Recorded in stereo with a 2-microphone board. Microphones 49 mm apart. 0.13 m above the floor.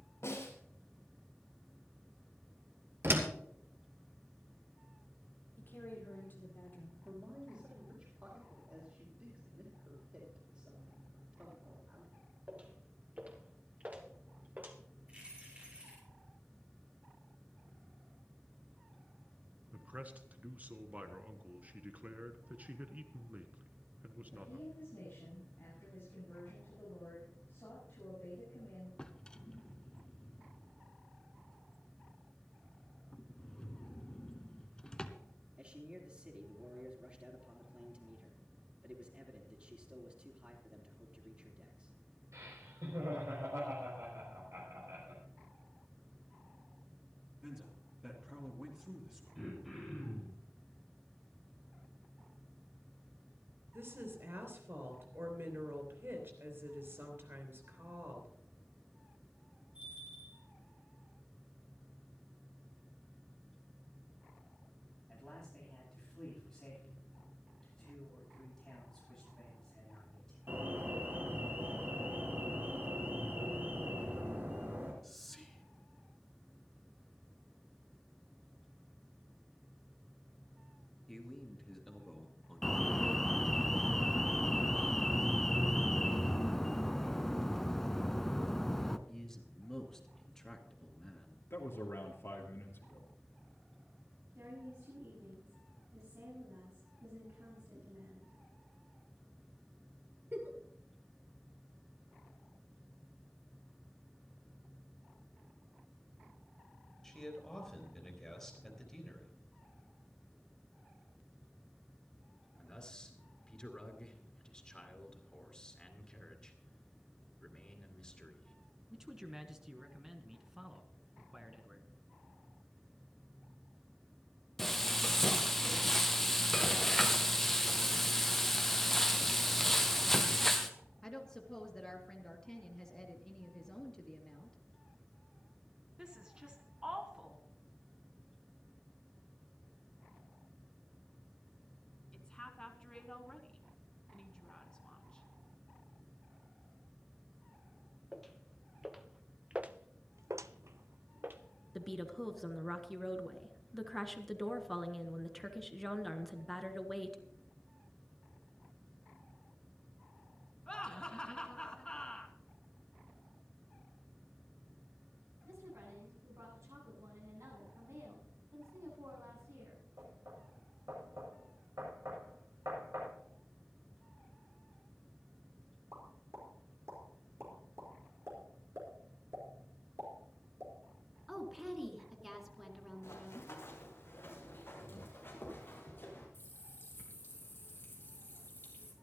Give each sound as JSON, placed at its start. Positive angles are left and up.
{"t": 0.2, "sound": "a snare drum", "side_deg": 65, "distance_m": 5.0}
{"t": 3.0, "sound": "a door slam", "side_deg": -55, "distance_m": 2.0}
{"t": 5.6, "sound": "a woman speaking", "side_deg": 40, "distance_m": 4.5}
{"t": 7.0, "sound": "a man speaking", "side_deg": -30, "distance_m": 4.5}
{"t": 12.5, "sound": "footsteps", "side_deg": -30, "distance_m": 4.5}
{"t": 15.1, "sound": "keys jangling", "side_deg": -20, "distance_m": 7.0}
{"t": 19.7, "sound": "a man speaking", "side_deg": -30, "distance_m": 1.3}
{"t": 24.3, "sound": "a woman speaking", "side_deg": 40, "distance_m": 7.5}
{"t": 29.0, "sound": "a drawer", "side_deg": 20, "distance_m": 0.8}
{"t": 35.6, "sound": "a man speaking", "side_deg": -25, "distance_m": 4.0}
{"t": 42.3, "sound": "laughter", "side_deg": -70, "distance_m": 5.0}
{"t": 47.4, "sound": "a man speaking", "side_deg": -20, "distance_m": 2.5}
{"t": 49.4, "sound": "throat clearing", "side_deg": 0, "distance_m": 8.0}
{"t": 53.7, "sound": "a woman speaking", "side_deg": -50, "distance_m": 3.5}
{"t": 59.8, "sound": "a bell", "side_deg": -20, "distance_m": 7.0}
{"t": 65.1, "sound": "a man speaking", "side_deg": 15, "distance_m": 10.0}
{"t": 70.5, "sound": "an alarm", "side_deg": -50, "distance_m": 4.5}
{"t": 75.0, "sound": "whispering", "side_deg": 5, "distance_m": 1.8}
{"t": 81.1, "sound": "a man speaking", "side_deg": 5, "distance_m": 2.5}
{"t": 82.6, "sound": "an alarm", "side_deg": 5, "distance_m": 0.7}
{"t": 89.1, "sound": "a man speaking", "side_deg": 10, "distance_m": 2.0}
{"t": 91.5, "sound": "a man speaking", "side_deg": 60, "distance_m": 3.0}
{"t": 94.3, "sound": "a woman speaking", "side_deg": -65, "distance_m": 7.0}
{"t": 100.3, "sound": "a giggle", "side_deg": -40, "distance_m": 2.5}
{"t": 107.0, "sound": "a man speaking", "side_deg": 10, "distance_m": 3.5}
{"t": 112.6, "sound": "a man speaking", "side_deg": 15, "distance_m": 2.5}
{"t": 118.9, "sound": "a man speaking", "side_deg": -10, "distance_m": 1.3}
{"t": 124.6, "sound": "frying", "side_deg": 5, "distance_m": 1.3}
{"t": 131.0, "sound": "a woman speaking", "side_deg": 15, "distance_m": 2.5}
{"t": 136.0, "sound": "a woman speaking", "side_deg": -15, "distance_m": 1.1}
{"t": 142.1, "sound": "a woman speaking", "side_deg": 20, "distance_m": 1.0}
{"t": 148.1, "sound": "footsteps", "side_deg": 5, "distance_m": 1.8}
{"t": 151.8, "sound": "a woman speaking", "side_deg": 5, "distance_m": 1.4}
{"t": 160.7, "sound": "laughter", "side_deg": 20, "distance_m": 1.5}
{"t": 165.4, "sound": "a woman speaking", "side_deg": -70, "distance_m": 9.5}
{"t": 170.0, "sound": "knocking", "side_deg": -75, "distance_m": 7.5}
{"t": 175.9, "sound": "a pop", "side_deg": -65, "distance_m": 5.0}
{"t": 181.3, "sound": "a woman speaking", "side_deg": -5, "distance_m": 1.9}
{"t": 183.0, "sound": "running footsteps", "side_deg": 65, "distance_m": 2.5}
{"t": 186.3, "sound": "a running tap", "side_deg": 50, "distance_m": 3.0}